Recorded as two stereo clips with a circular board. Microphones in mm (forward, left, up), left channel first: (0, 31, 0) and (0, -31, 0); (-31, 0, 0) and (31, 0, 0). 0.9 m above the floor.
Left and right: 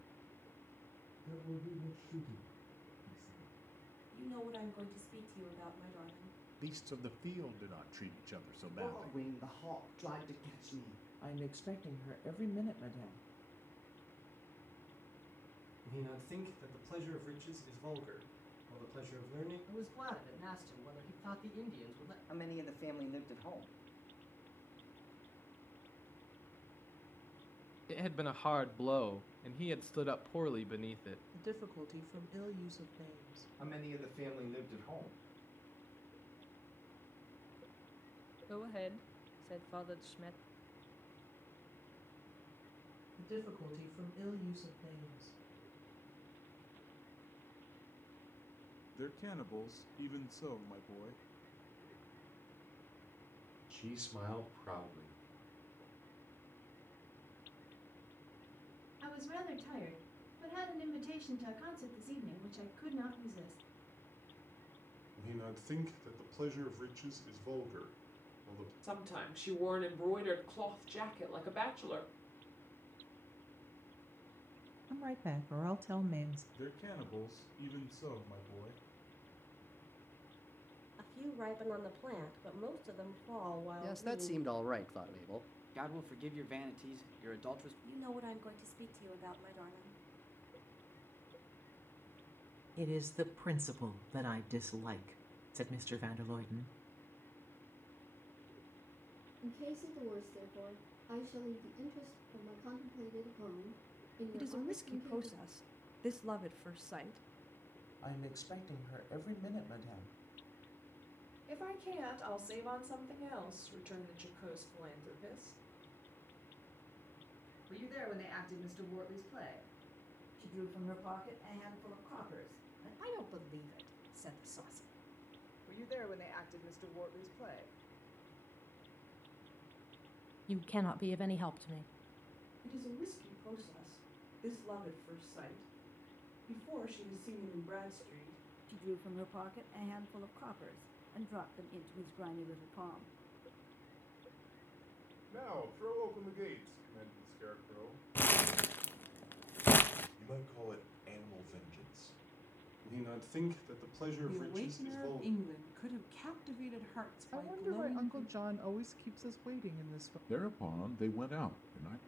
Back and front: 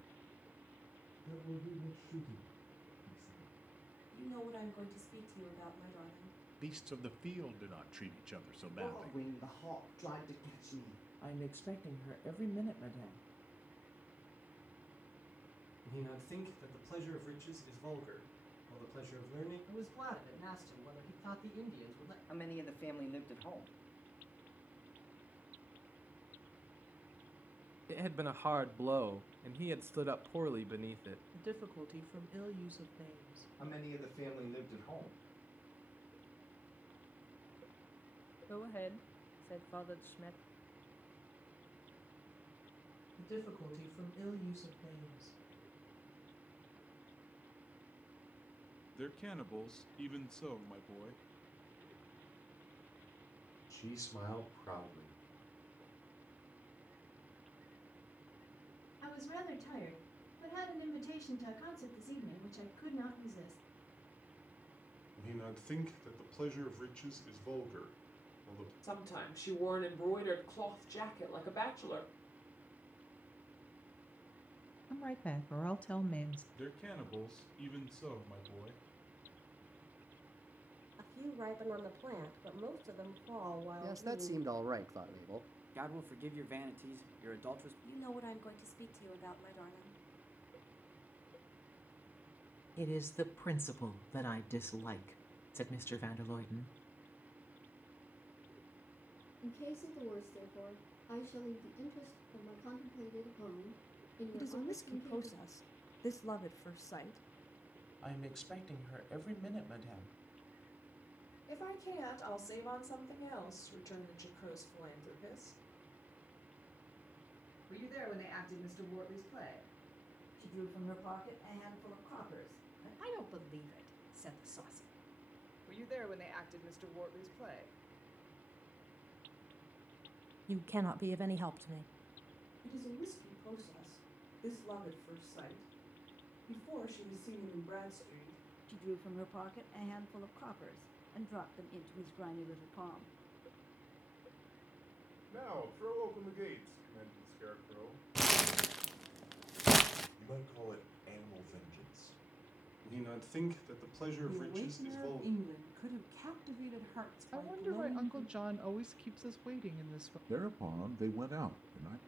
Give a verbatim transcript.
That will be much shooting, he said. You know what I'm going to speak to you about, my darling. Beasts of the field do not treat each other so badly. When the hawk tried to catch me. I am expecting her every minute, madame. You not think that the pleasure of riches is vulgar, while the pleasure of learning... I was flattered and asked him whether he thought the Indians would let... How many of the family lived at home? It had been a hard blow, and he had stood up poorly beneath it. Difficulty from ill use of names. How many of the family lived at home? Go ahead, said Father Schmidt. The difficulty from ill use of names. They're cannibals, even so, my boy. She smiled proudly. I was rather tired, but had an invitation to a concert this evening, which I could not resist. You not think that the pleasure of riches is vulgar. Although sometimes she wore an embroidered cloth jacket like a bachelor. Come right back, or I'll tell Mames. They're cannibals, even so, my boy. A few ripen on the plant, but most of them fall while... Yes, that seemed all right, thought Mabel. God will forgive your vanities, your adulterous... You know what I'm going to speak to you about, my darling. It is the principle that I dislike, said Mister van der Luyden. In case of the worst, therefore, I shall leave the interest of my contemplated home in your... It is a risky process, this love at first sight. I am expecting her every minute, madame. If I can't, I'll save on something else, returned the jocose philanthropist. Were you there when they acted Mister Wortley's play? She drew from her pocket a handful of coppers. And I don't believe it, said the saucy. Were you there when they acted Mister Wortley's play? You cannot be of any help to me. It is a risky process, this love at first sight. Before she was seen in Bradstreet, she drew from her pocket a handful of coppers and dropped them into his grimy little palm. Now, throw open the gates, commanded the Scarecrow. You might call it animal vengeance. Do you not think that the pleasure of riches is vulgar? Of England could have captivated hearts. I wonder why Uncle John always keeps us waiting in this way. Thereupon they went out, and I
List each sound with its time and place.
1.2 s a man speaking: 130° right, 4.5 m; by 3.5 s 115° right, 4 m
4.1 s a woman speaking: 140° right, 5.5 m
6.6 s a man speaking: 75° right, 1.1 m
8.8 s a man speaking: straight behind, 2.5 m
11.2 s a woman speaking: 140° left, 1.2 m
15.8 s a man speaking: 135° right, 5 m
19.7 s a man speaking: 155° right, 9 m
22.3 s a man speaking: 125° left, 1.8 m
27.9 s a man speaking: 25° left, 0.6 m
31.3 s a woman speaking: 65° right, 1.1 m
33.6 s a man speaking: 155° right, 8 m
38.5 s a woman speaking: 175° left, 0.7 m
43.2 s a woman speaking: 135° right, 4 m
49.0 s a man speaking: 100° left, 0.8 m
53.7 s a man speaking: 165° right, 3.5 m
59.0 s a woman speaking: 160° right, 8.5 m
65.2 s a man speaking: 105° right, 3 m
68.8 s a woman speaking: 170° right, 3 m
74.9 s a woman speaking: 120° right, 0.6 m
76.5 s a man speaking: 100° left, 1.7 m
81.0 s a woman speaking: 35° right, 1.6 m
83.8 s a man speaking: 5° left, 0.6 m
85.8 s a man speaking: 25° right, 1.2 m
87.8 s a woman speaking: 135° right, 1.5 m
92.8 s a woman speaking: 135° right, 1.1 m
99.4 s a woman speaking: 135° right, 1.7 m
104.3 s a woman speaking: 170° right, 0.8 m
108.0 s a woman speaking: 100° left, 1.9 m
111.5 s a woman speaking: 160° right, 3.5 m
117.7 s a woman speaking: 175° right, 6.5 m
120.4 s a woman speaking: 160° right, 6.5 m
123.0 s a woman speaking: 75° right, 1.7 m
125.7 s a woman speaking: 85° left, 1.3 m
130.5 s a woman speaking: 30° left, 0.5 m
132.6 s a woman speaking: 165° right, 4 m
138.7 s a woman speaking: 120° right, 0.9 m
145.3 s a man speaking: 55° right, 3 m
148.2 s crumpling: 95° left, 0.6 m
150.2 s a man speaking: 170° left, 4 m
152.8 s a man speaking: 95° right, 4 m
154.3 s a woman speaking: 15° right, 1.3 m
157.3 s a woman speaking: 70° right, 0.7 m
160.3 s a man speaking: 15° left, 0.5 m